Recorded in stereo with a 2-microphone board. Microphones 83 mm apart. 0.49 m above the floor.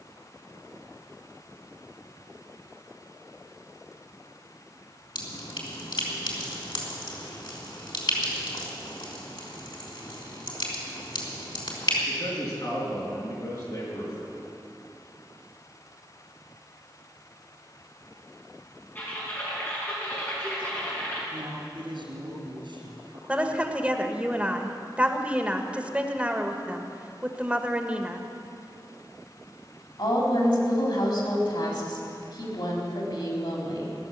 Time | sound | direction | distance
5.2 | dripping | 70° left (ahead or behind) | 3.5 m
12.1 | a man speaking | 50° left (ahead or behind) | 5.5 m
18.9 | typing on a keyboard | 25° left (ahead or behind) | 5.5 m
21.3 | a man speaking | 75° right (ahead or behind) | 4 m
23.3 | a woman speaking | 15° right (ahead or behind) | 1.5 m
30.0 | a woman speaking | 65° left (ahead or behind) | 4 m